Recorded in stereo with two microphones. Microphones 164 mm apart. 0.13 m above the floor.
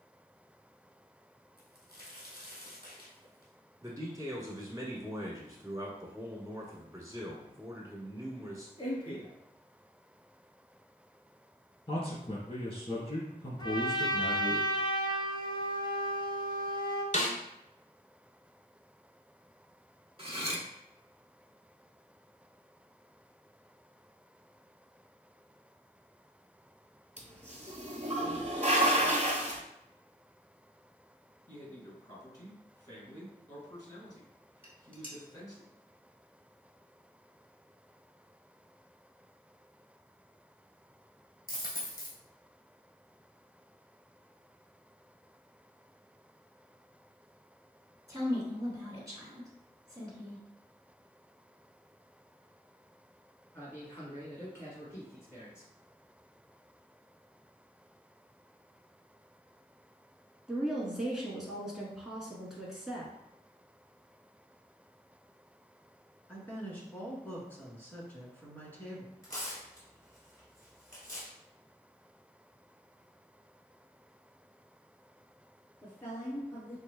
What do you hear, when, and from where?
1.6 s a crack: 65° left (ahead or behind), 1.9 m
3.8 s a man speaking: 20° right (ahead or behind), 1.1 m
8.8 s a man speaking: 30° left (ahead or behind), 2.0 m
11.9 s a man speaking: 35° left (ahead or behind), 2.0 m
13.6 s a trumpet: 25° left (ahead or behind), 0.8 m
17.1 s a snare drum: 45° left (ahead or behind), 0.8 m
20.2 s cutlery clinking: 30° right (ahead or behind), 0.8 m
27.2 s a toilet flushing: 45° right (ahead or behind), 0.8 m
31.5 s a man speaking: 25° left (ahead or behind), 1.8 m
34.6 s dishes clattering: 35° left (ahead or behind), 1.1 m
41.5 s a dropped coin: 60° left (ahead or behind), 1.6 m
48.1 s a woman speaking: 20° right (ahead or behind), 1.7 m
53.5 s a man speaking: 15° left (ahead or behind), 2 m
60.5 s a woman speaking: centre (ahead or behind), 1.2 m
66.3 s a woman speaking: 10° left (ahead or behind), 1.4 m
69.2 s tearing paper: 20° left (ahead or behind), 2 m
75.8 s a woman speaking: 15° left (ahead or behind), 1.8 m